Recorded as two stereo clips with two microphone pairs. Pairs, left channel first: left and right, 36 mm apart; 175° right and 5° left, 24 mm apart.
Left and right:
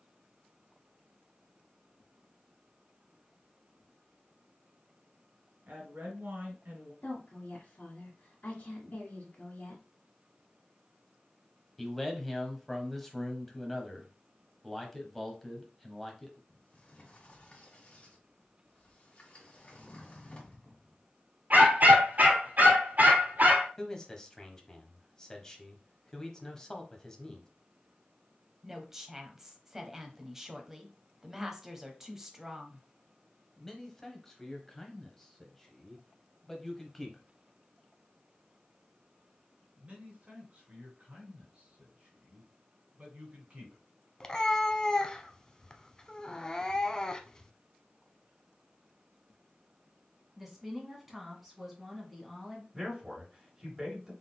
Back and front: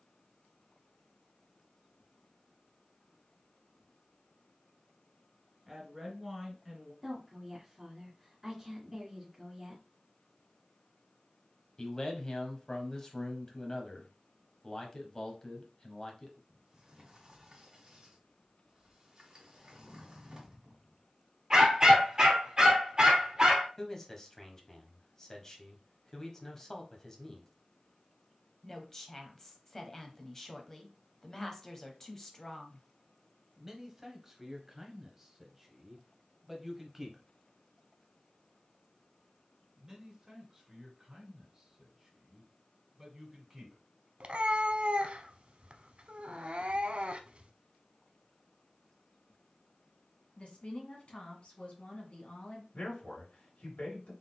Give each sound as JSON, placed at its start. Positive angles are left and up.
{"t": 5.7, "sound": "a woman speaking", "azimuth_deg": -75, "distance_m": 2.5}
{"t": 7.0, "sound": "a woman speaking", "azimuth_deg": 85, "distance_m": 1.6}
{"t": 11.8, "sound": "a man speaking", "azimuth_deg": 170, "distance_m": 1.1}
{"t": 16.5, "sound": "a sliding door", "azimuth_deg": 50, "distance_m": 1.5}
{"t": 21.5, "sound": "a dog barking", "azimuth_deg": -55, "distance_m": 1.6}
{"t": 23.8, "sound": "a man speaking", "azimuth_deg": 140, "distance_m": 1.0}
{"t": 28.6, "sound": "a woman speaking", "azimuth_deg": -145, "distance_m": 1.0}
{"t": 33.6, "sound": "a man speaking", "azimuth_deg": 30, "distance_m": 0.9}
{"t": 39.8, "sound": "a man speaking", "azimuth_deg": -50, "distance_m": 2.0}
{"t": 44.2, "sound": "a cat meowing", "azimuth_deg": 20, "distance_m": 0.6}
{"t": 50.4, "sound": "a woman speaking", "azimuth_deg": 180, "distance_m": 1.9}
{"t": 52.7, "sound": "a man speaking", "azimuth_deg": -165, "distance_m": 2.5}